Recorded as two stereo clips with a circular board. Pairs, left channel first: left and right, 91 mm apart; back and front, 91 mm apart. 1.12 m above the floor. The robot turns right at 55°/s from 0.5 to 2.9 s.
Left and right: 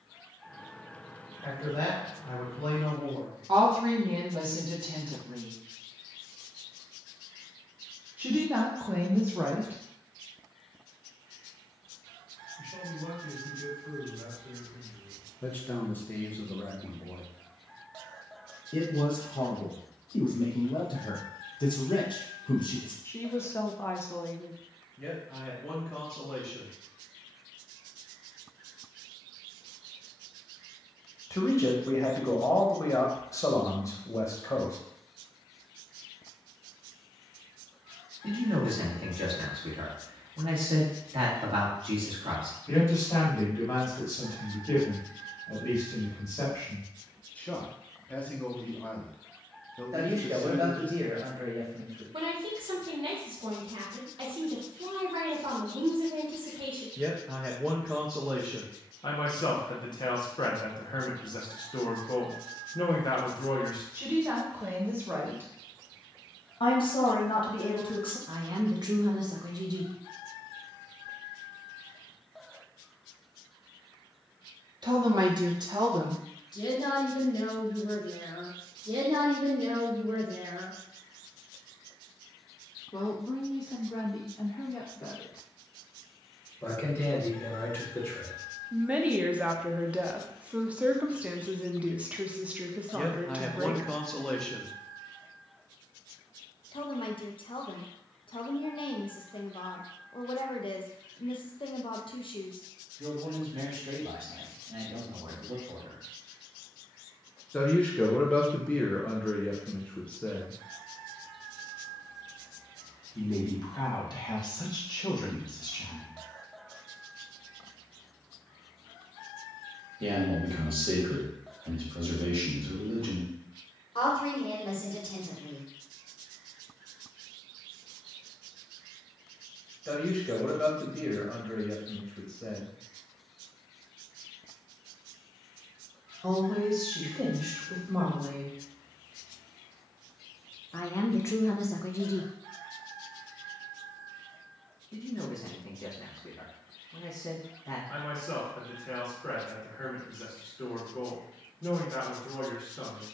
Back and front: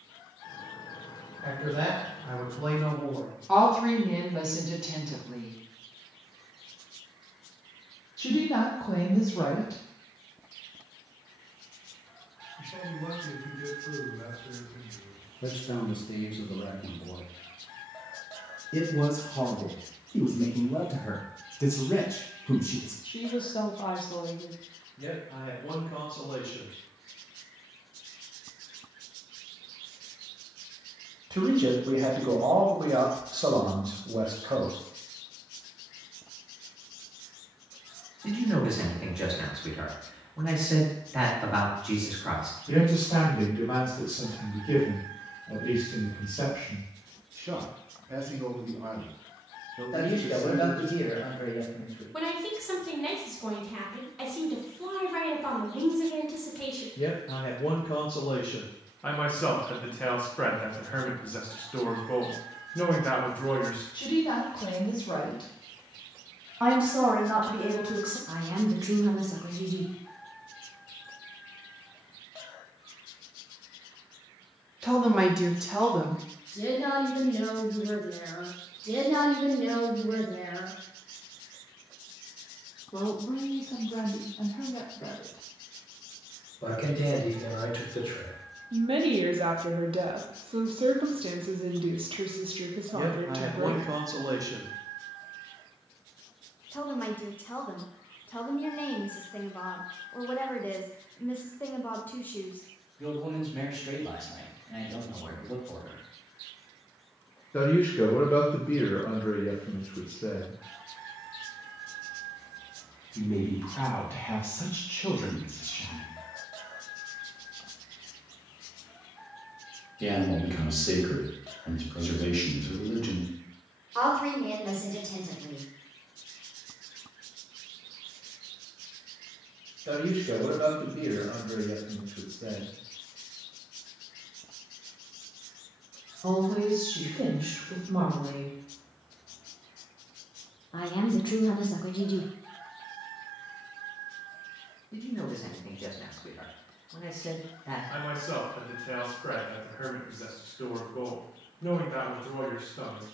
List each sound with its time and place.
1.4 s a man speaking: 20° left, 1.8 m; by 3.4 s 105° left, 1.8 m
3.5 s a woman speaking: 80° right, 1.3 m
8.2 s a woman speaking: 150° right, 0.6 m
12.6 s a man speaking: 85° right, 2 m
15.4 s a man speaking: 160° left, 0.7 m
18.7 s a man speaking: 120° left, 0.8 m
23.0 s a woman speaking: 155° left, 0.6 m
25.0 s a man speaking: 165° left, 1.5 m
31.3 s a man speaking: 35° left, 0.9 m
38.2 s a man speaking: 80° right, 1.6 m
42.7 s a man speaking: 145° left, 2.0 m
47.4 s a man speaking: 30° left, 0.8 m
49.9 s a man speaking: 140° right, 1.2 m
52.1 s a woman speaking: 90° right, 1.4 m
57.0 s a man speaking: 175° right, 0.6 m
59.0 s a man speaking: 110° left, 1.0 m
63.9 s a woman speaking: 155° right, 1.1 m
66.6 s a woman speaking: 75° left, 1.3 m
68.3 s a woman speaking: 50° right, 0.9 m
74.8 s a woman speaking: 85° right, 0.8 m
76.5 s a woman speaking: 125° left, 1.0 m
78.8 s a woman speaking: 75° right, 1.6 m
82.9 s a woman speaking: 130° left, 1.3 m
86.6 s a man speaking: 155° left, 1.4 m
88.7 s a woman speaking: 15° right, 0.7 m
92.9 s a man speaking: 10° left, 0.6 m
96.7 s a woman speaking: 110° left, 0.7 m
103.0 s a man speaking: 90° right, 2 m
107.5 s a man speaking: 150° left, 0.6 m
113.2 s a woman speaking: 120° left, 1.2 m
120.0 s a man speaking: 90° right, 1.6 m
124.0 s a woman speaking: 95° left, 1.7 m
129.8 s a man speaking: straight ahead, 0.9 m
136.2 s a woman speaking: 20° right, 1.1 m
140.7 s a woman speaking: 150° left, 0.5 m
144.9 s a man speaking: 130° left, 1.2 m
147.9 s a man speaking: 155° left, 1.4 m